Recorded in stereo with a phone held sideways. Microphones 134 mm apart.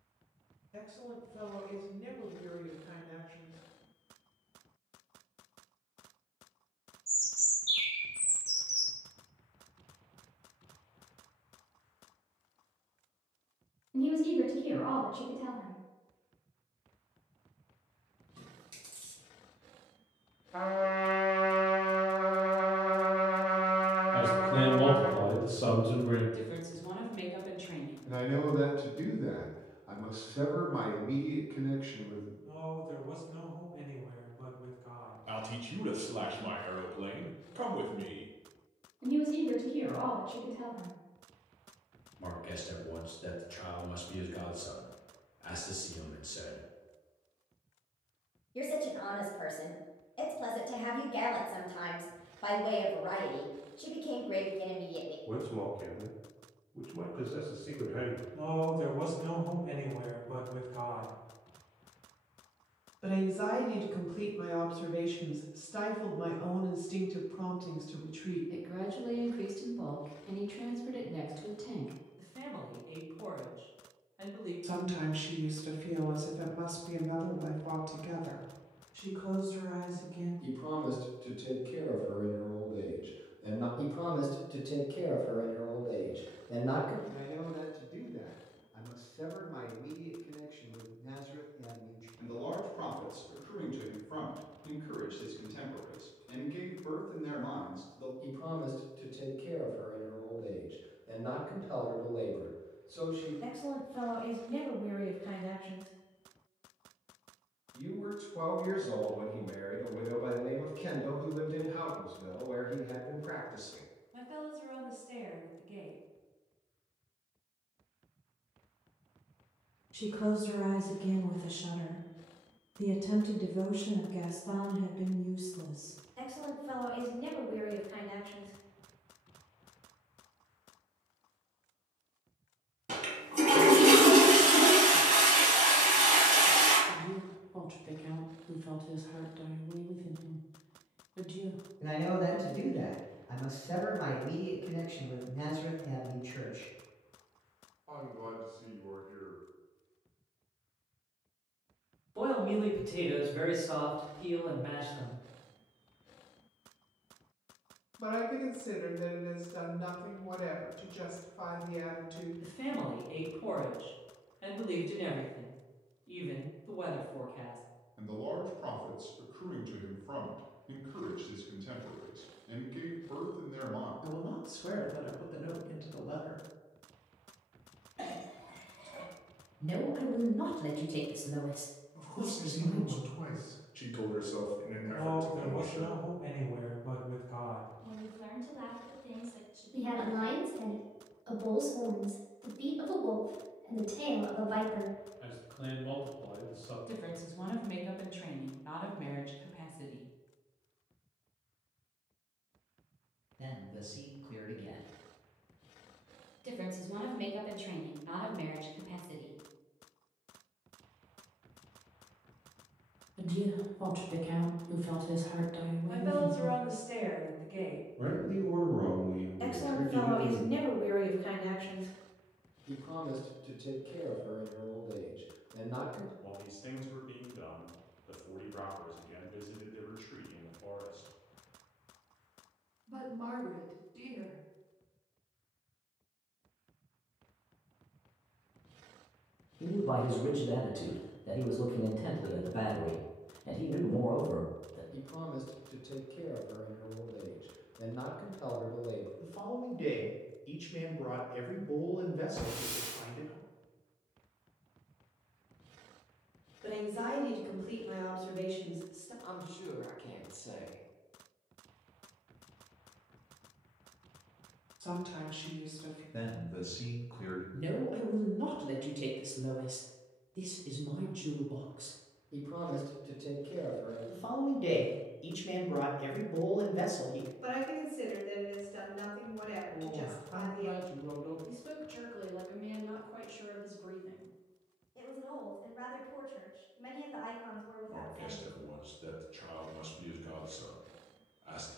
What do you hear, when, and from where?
0.7 s a woman speaking: 75° right (ahead or behind), 1.4 m
7.1 s a bird: 50° left (ahead or behind), 0.8 m
13.9 s a woman speaking: 45° left (ahead or behind), 0.6 m
18.4 s chewing: 35° right (ahead or behind), 1.0 m
20.5 s a trumpet: 5° left (ahead or behind), 0.5 m
24.1 s a man speaking: 45° left (ahead or behind), 0.7 m
26.3 s a woman speaking: 60° left (ahead or behind), 0.7 m
28.1 s a man speaking: 15° right (ahead or behind), 1.0 m
32.4 s a man speaking: 45° right (ahead or behind), 1.3 m
35.3 s a man speaking: 60° right (ahead or behind), 0.6 m
39.0 s a woman speaking: 35° right (ahead or behind), 1.5 m
42.2 s a man speaking: 80° left, 0.7 m
48.5 s a woman speaking: 40° left (ahead or behind), 0.7 m
55.3 s a man speaking: 10° right (ahead or behind), 0.6 m
58.3 s a man speaking: 65° right (ahead or behind), 1.2 m
63.0 s a woman speaking: 5° left (ahead or behind), 1.2 m
68.5 s a woman speaking: centre (ahead or behind), 1.0 m
72.2 s a man speaking: 25° right (ahead or behind), 0.7 m
74.6 s a woman speaking: 65° right (ahead or behind), 0.6 m
78.9 s a woman speaking: 25° right (ahead or behind), 1.6 m
80.4 s a man speaking: 35° right (ahead or behind), 1.5 m
83.8 s a man speaking: 30° left (ahead or behind), 0.7 m
87.1 s a man speaking: 25° left (ahead or behind), 0.7 m
92.2 s a man speaking: 75° left (ahead or behind), 1.0 m
98.2 s a man speaking: 25° right (ahead or behind), 1.7 m
103.4 s a woman speaking: 5° left (ahead or behind), 1.2 m
107.7 s a man speaking: 60° left (ahead or behind), 1.5 m
114.1 s a woman speaking: 70° right (ahead or behind), 0.8 m
119.9 s a woman speaking: 40° left (ahead or behind), 1.0 m
126.2 s a woman speaking: 30° right (ahead or behind), 1.5 m
132.9 s a toilet flushing: 70° right (ahead or behind), 0.7 m
136.9 s a woman speaking: 10° right (ahead or behind), 0.7 m
141.8 s a man speaking: 20° left (ahead or behind), 1.1 m
147.9 s a man speaking: 50° right (ahead or behind), 1.2 m
152.2 s a man speaking: 25° right (ahead or behind), 1.4 m
158.0 s a woman speaking: 40° left (ahead or behind), 0.8 m
162.4 s a man speaking: 55° left (ahead or behind), 1.0 m
168.0 s a man speaking: 35° right (ahead or behind), 0.7 m
174.0 s a woman speaking: 70° left (ahead or behind), 0.5 m
178.0 s a clink: 60° right (ahead or behind), 1.3 m
179.6 s a woman speaking: 15° left (ahead or behind), 0.9 m
181.9 s a man speaking: 75° left (ahead or behind), 0.8 m
184.9 s a man speaking: 55° left (ahead or behind), 0.6 m
187.8 s a woman speaking: 25° right (ahead or behind), 1.7 m
189.7 s a woman speaking: 35° right (ahead or behind), 1.6 m
195.2 s a man speaking: 45° left (ahead or behind), 1.2 m
196.9 s a woman speaking: 15° left (ahead or behind), 0.6 m
203.4 s a man speaking: 75° right (ahead or behind), 0.9 m
206.4 s a woman speaking: 65° right (ahead or behind), 0.7 m
213.2 s a woman speaking: 15° right (ahead or behind), 1.0 m
215.9 s a woman speaking: 25° right (ahead or behind), 1.6 m
218.0 s a man speaking: 65° right (ahead or behind), 1.0 m
219.4 s a woman speaking: 45° left (ahead or behind), 0.8 m
222.7 s a man speaking: 35° right (ahead or behind), 0.9 m
226.2 s a man speaking: 45° left (ahead or behind), 0.8 m
232.9 s a woman speaking: 30° right (ahead or behind), 1.2 m
239.6 s a man speaking: 70° left (ahead or behind), 0.6 m
244.9 s a man speaking: 30° left (ahead or behind), 0.6 m
249.2 s a man speaking: 60° left (ahead or behind), 0.8 m
252.4 s a hiss: 35° right (ahead or behind), 1.0 m
256.6 s a woman speaking: 60° right (ahead or behind), 1.1 m
259.2 s a woman speaking: 50° left (ahead or behind), 0.5 m
264.8 s a woman speaking: 40° right (ahead or behind), 0.8 m
266.1 s a man speaking: 20° left (ahead or behind), 0.7 m
267.5 s a woman speaking: 70° right (ahead or behind), 0.6 m
272.3 s a man speaking: 20° right (ahead or behind), 1.1 m
274.1 s a man speaking: 60° left (ahead or behind), 0.6 m
277.4 s a woman speaking: 75° right (ahead or behind), 0.8 m
279.7 s a man speaking: 20° right (ahead or behind), 0.9 m
281.4 s a woman speaking: 55° right (ahead or behind), 0.9 m
284.9 s a woman speaking: 30° left (ahead or behind), 1.0 m
287.9 s a man speaking: 50° right (ahead or behind), 0.7 m